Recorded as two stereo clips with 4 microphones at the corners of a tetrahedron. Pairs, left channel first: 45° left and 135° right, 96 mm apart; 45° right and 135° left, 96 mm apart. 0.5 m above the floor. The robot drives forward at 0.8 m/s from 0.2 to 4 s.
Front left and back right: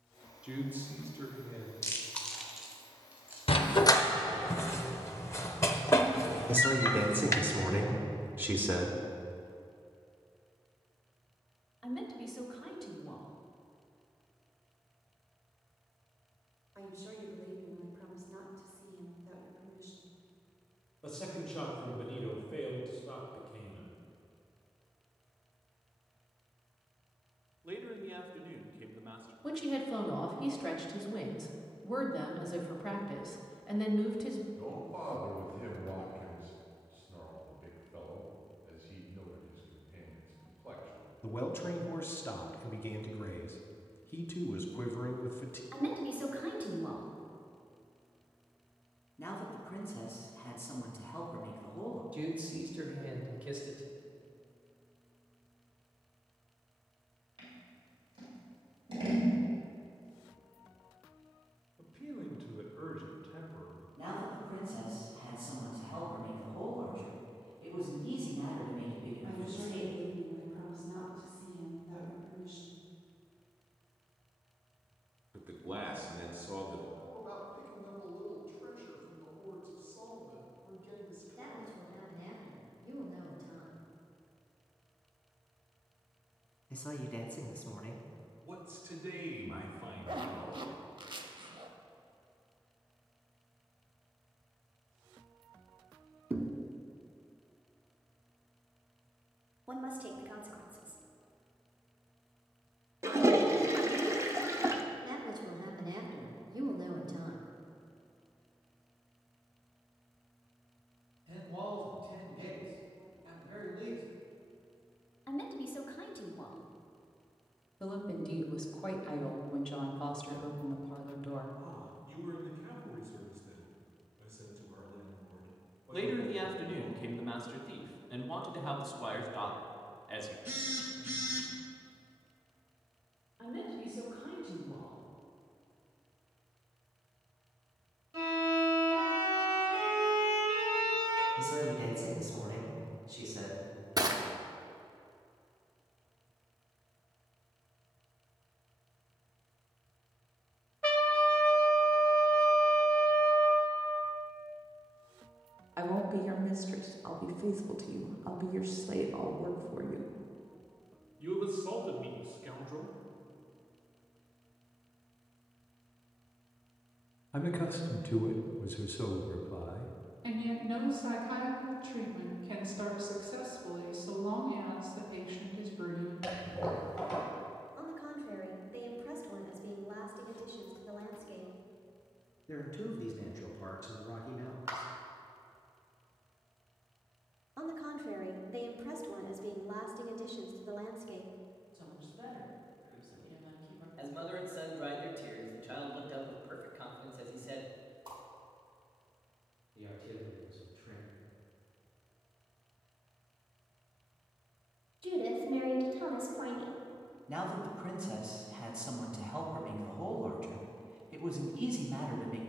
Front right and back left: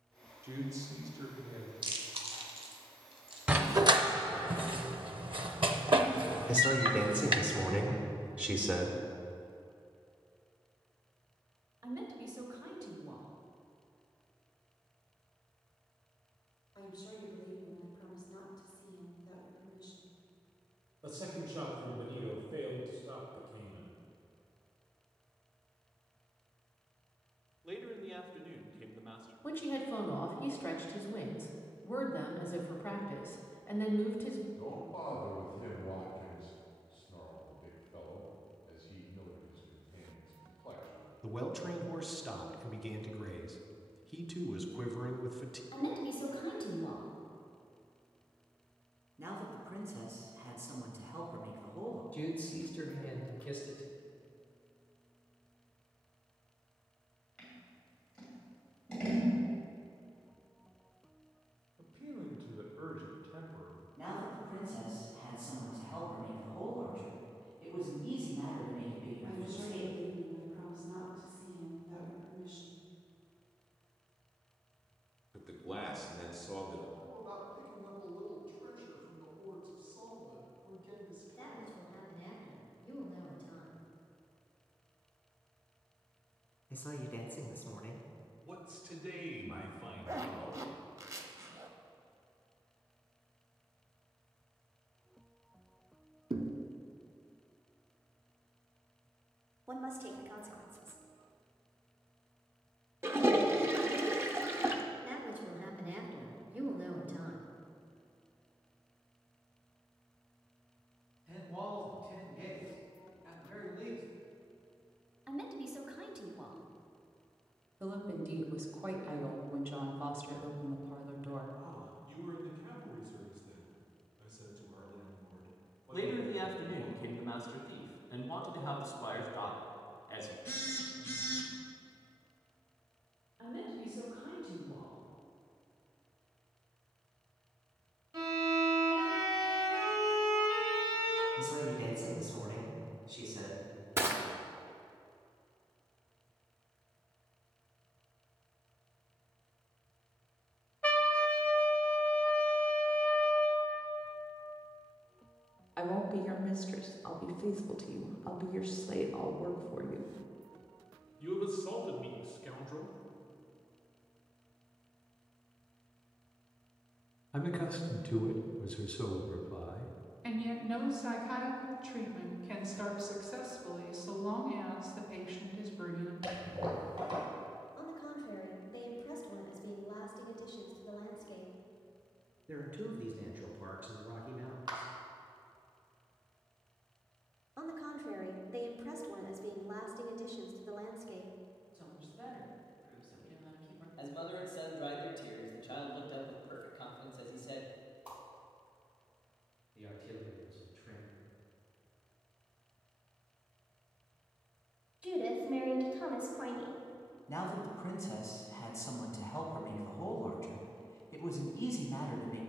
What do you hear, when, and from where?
0.4 s a man speaking: 155° left, 0.8 m; by 1.7 s 175° left, 1.6 m
1.8 s chewing: 105° left, 0.7 m; by 3.4 s 155° left, 1.6 m
3.5 s a dog barking: 60° left, 0.5 m; by 7.4 s 105° left, 0.5 m
6.5 s a man speaking: 170° right, 0.8 m
11.8 s a woman speaking: 135° left, 1.3 m
16.8 s a woman speaking: 80° right, 1.8 m
21.0 s a man speaking: 125° left, 0.9 m
27.6 s a man speaking: 160° right, 0.6 m
29.4 s a woman speaking: 45° right, 0.8 m
34.6 s a man speaking: 75° right, 1.5 m
41.2 s a man speaking: 45° left, 0.7 m
45.7 s a woman speaking: 60° right, 1.8 m
49.2 s a man speaking: 95° left, 1.2 m
52.1 s a man speaking: 90° right, 1.1 m
57.4 s scissors: 125° right, 2.5 m
61.8 s a man speaking: 140° left, 1.0 m
64.0 s a man speaking: 150° right, 2.5 m
69.2 s a woman speaking: 175° left, 2.5 m
75.3 s a man speaking: 130° right, 0.7 m
77.0 s a woman speaking: 160° left, 2.5 m
81.4 s a woman speaking: 110° right, 1.6 m
86.7 s a man speaking: 10° right, 0.9 m
88.4 s a man speaking: 170° right, 1.4 m
90.1 s a zipper: 170° right, 0.5 m
96.3 s a thud: 160° left, 0.6 m
99.7 s a woman speaking: 165° left, 0.9 m
103.0 s a toilet flushing: straight behind, 0.5 m
105.0 s a woman speaking: 160° right, 1.0 m
111.3 s a man speaking: 150° right, 2.5 m
115.3 s a woman speaking: 80° left, 0.8 m
117.8 s a woman speaking: 120° left, 0.9 m
121.6 s a man speaking: 170° left, 2 m
125.9 s a man speaking: 40° right, 1.0 m
130.4 s a phone buzzing: 85° right, 1.1 m
133.4 s a woman speaking: 155° left, 1.6 m
138.1 s a violin: 175° right, 1.8 m
141.4 s a man speaking: straight behind, 2.5 m
144.0 s crushing: 170° right, 0.6 m
150.8 s a trumpet: 10° right, 0.7 m
155.8 s a woman speaking: 110° right, 0.7 m
161.2 s a man speaking: 110° right, 0.8 m
167.3 s a man speaking: 10° left, 0.7 m
170.2 s a woman speaking: 140° right, 1.4 m
176.2 s a toilet flushing: 130° left, 2.5 m
177.8 s a woman speaking: 70° right, 1.3 m
182.5 s a man speaking: 90° left, 1.3 m
184.7 s a clap: 170° left, 1.1 m
187.6 s a woman speaking: straight behind, 0.9 m
191.7 s a woman speaking: 150° right, 2.5 m
194.0 s a man speaking: 65° right, 1.4 m
198.1 s a whoosh: 150° right, 2 m
199.8 s a man speaking: 135° right, 1.7 m
205.0 s a woman speaking: 150° right, 1.4 m
207.3 s a man speaking: 65° right, 1.3 m